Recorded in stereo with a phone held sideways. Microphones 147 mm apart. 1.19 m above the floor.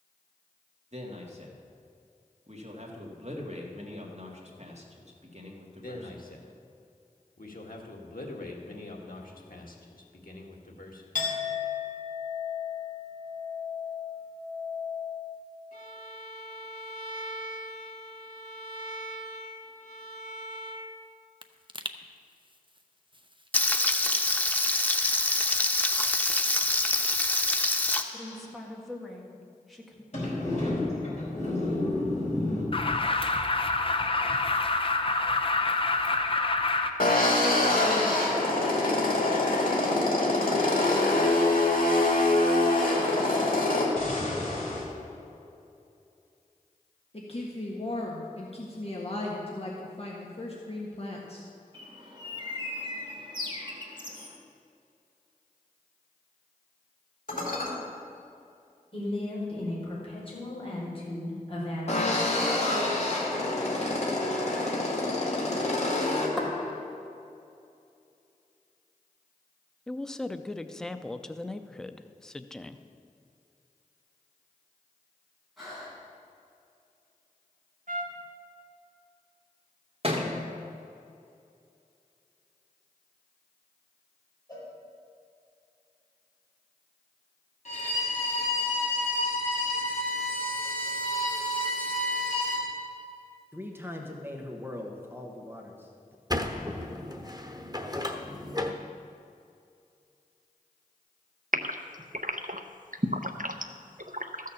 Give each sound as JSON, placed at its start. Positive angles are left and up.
{"t": 0.9, "sound": "a man speaking", "side_deg": -50, "distance_m": 1.8}
{"t": 5.8, "sound": "a man speaking", "side_deg": 75, "distance_m": 1.9}
{"t": 11.2, "sound": "a clink", "side_deg": 60, "distance_m": 2.5}
{"t": 15.7, "sound": "a violin", "side_deg": 65, "distance_m": 3.0}
{"t": 21.4, "sound": "a pop", "side_deg": -35, "distance_m": 0.5}
{"t": 23.5, "sound": "frying", "side_deg": 10, "distance_m": 0.6}
{"t": 28.1, "sound": "a woman speaking", "side_deg": 0, "distance_m": 1.8}
{"t": 30.1, "sound": "a sliding door", "side_deg": 50, "distance_m": 5.0}
{"t": 32.7, "sound": "an alarm", "side_deg": 40, "distance_m": 0.6}
{"t": 37.0, "sound": "a drill", "side_deg": 75, "distance_m": 2.5}
{"t": 44.0, "sound": "an explosion", "side_deg": 65, "distance_m": 2.5}
{"t": 47.1, "sound": "a woman speaking", "side_deg": 45, "distance_m": 1.5}
{"t": 51.7, "sound": "a bird", "side_deg": -35, "distance_m": 2.0}
{"t": 57.3, "sound": "dishes clattering", "side_deg": 85, "distance_m": 3.5}
{"t": 58.9, "sound": "a woman speaking", "side_deg": 40, "distance_m": 4.0}
{"t": 61.9, "sound": "a drill", "side_deg": 50, "distance_m": 2.0}
{"t": 66.4, "sound": "footsteps", "side_deg": 0, "distance_m": 2.5}
{"t": 69.9, "sound": "a woman speaking", "side_deg": 5, "distance_m": 0.5}
{"t": 75.6, "sound": "breathing", "side_deg": 0, "distance_m": 4.5}
{"t": 77.9, "sound": "a trumpet", "side_deg": -65, "distance_m": 1.0}
{"t": 80.0, "sound": "a thud", "side_deg": -40, "distance_m": 1.5}
{"t": 84.5, "sound": "a cowbell", "side_deg": 25, "distance_m": 4.0}
{"t": 87.7, "sound": "a violin", "side_deg": 55, "distance_m": 3.0}
{"t": 93.5, "sound": "a man speaking", "side_deg": -15, "distance_m": 1.1}
{"t": 96.3, "sound": "a sliding door", "side_deg": -30, "distance_m": 0.9}
{"t": 101.5, "sound": "a gasp", "side_deg": -65, "distance_m": 0.6}